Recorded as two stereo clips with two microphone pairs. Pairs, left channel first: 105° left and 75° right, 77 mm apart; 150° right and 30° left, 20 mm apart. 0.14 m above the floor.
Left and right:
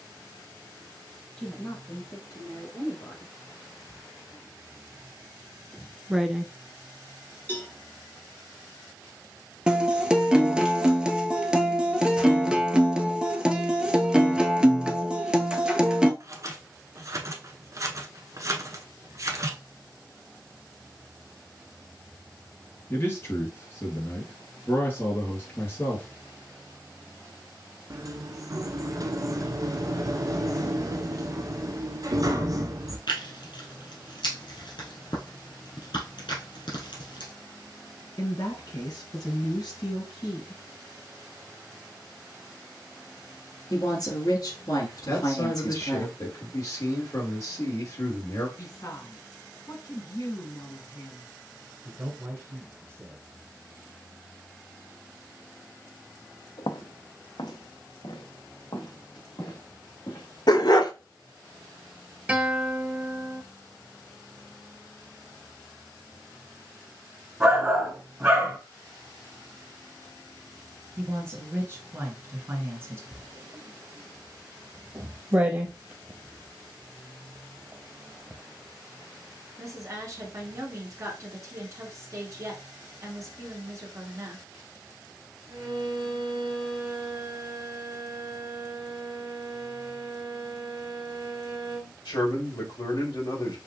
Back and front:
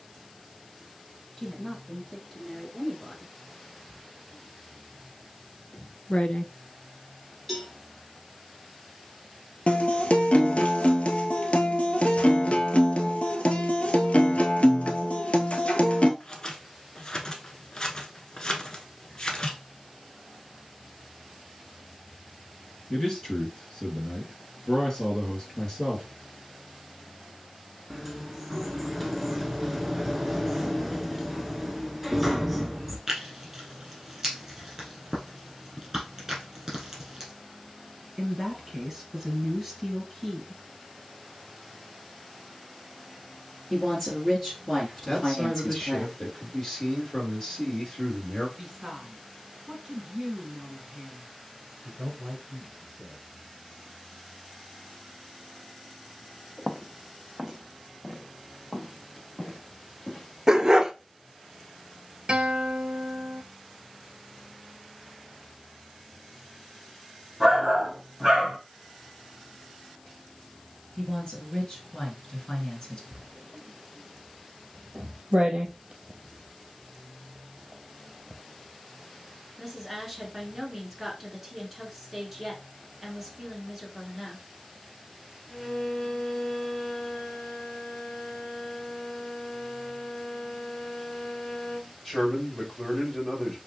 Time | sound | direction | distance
1.4 | a woman speaking | 170° left | 1.1 m
3.9 | writing | 160° right | 0.5 m
7.5 | a cowbell | 125° left | 1.7 m
9.7 | a guitar | 155° right | 0.8 m
16.2 | scissors | 105° right | 0.9 m
22.9 | a man speaking | 160° left | 3 m
27.9 | a sliding door | 50° right | 0.7 m
33.1 | tearing paper | 100° left | 2.5 m
38.2 | a woman speaking | 105° left | 2.5 m
43.7 | a woman speaking | 135° left | 2 m
45.1 | a man speaking | 140° left | 3 m
48.6 | a woman speaking | 95° left | 2.5 m
51.9 | a man speaking | 25° right | 1.8 m
56.6 | footsteps | 105° left | 0.8 m
60.5 | a dog barking | 85° left | 0.6 m
62.3 | a guitar | straight ahead | 0.6 m
67.4 | a shout | 10° right | 1.7 m
71.0 | a woman speaking | 115° right | 1.9 m
73.1 | writing | 10° right | 1.3 m
79.6 | a woman speaking | 50° right | 1.8 m
85.5 | a violin | 100° right | 1.3 m
92.0 | a man speaking | 125° left | 3.5 m